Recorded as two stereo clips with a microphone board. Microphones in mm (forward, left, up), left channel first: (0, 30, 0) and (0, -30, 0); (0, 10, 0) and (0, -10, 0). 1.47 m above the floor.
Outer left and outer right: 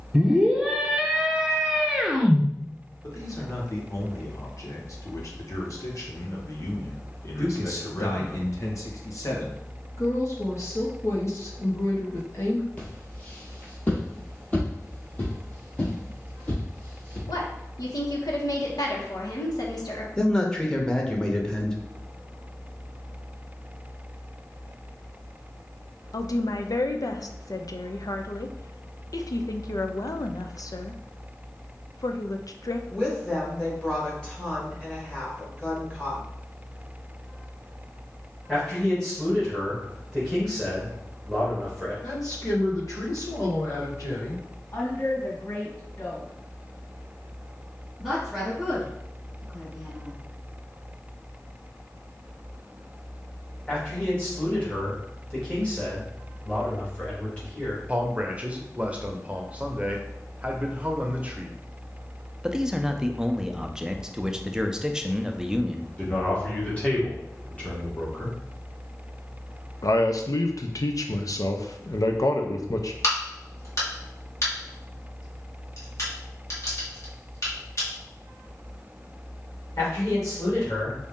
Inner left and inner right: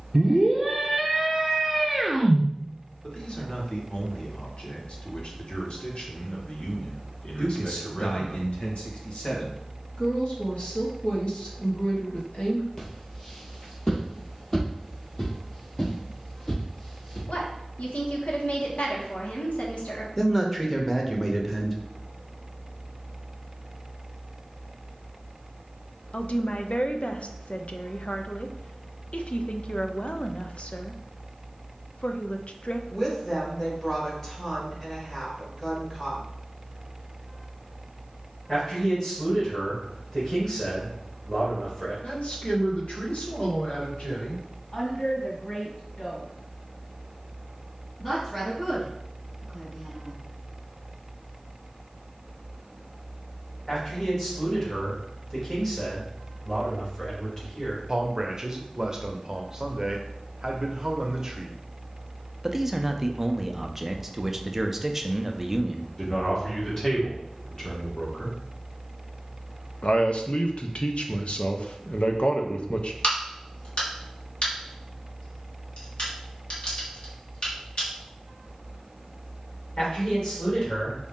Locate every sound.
0.1 s a scream: 5° right (ahead or behind), 0.9 m
3.0 s a man speaking: 55° left (ahead or behind), 1.3 m
7.4 s a man speaking: 60° left (ahead or behind), 1.4 m
10.0 s a woman speaking: 50° left (ahead or behind), 1.6 m
12.8 s footsteps: 25° left (ahead or behind), 1.9 m; by 17.2 s 20° left (ahead or behind), 3.5 m
17.3 s a woman speaking: 80° left, 1.3 m
20.2 s a man speaking: 10° left (ahead or behind), 0.8 m
26.1 s a woman speaking: 70° left (ahead or behind), 0.5 m
32.9 s a woman speaking: 15° left (ahead or behind), 3 m
38.5 s a man speaking: 10° left (ahead or behind), 2 m
42.0 s a man speaking: 65° left (ahead or behind), 1.7 m
44.7 s a woman speaking: 55° left (ahead or behind), 1.8 m
48.0 s a woman speaking: centre (ahead or behind), 2.5 m
53.7 s a man speaking: 20° left (ahead or behind), 2.5 m
57.9 s a man speaking: 25° right (ahead or behind), 0.8 m
62.4 s a man speaking: 10° right (ahead or behind), 0.5 m
66.0 s a man speaking: 20° left (ahead or behind), 2 m
69.8 s a man speaking: 65° left (ahead or behind), 0.6 m
73.0 s a crack: 50° left (ahead or behind), 1.8 m
79.8 s a man speaking: 45° left (ahead or behind), 2.5 m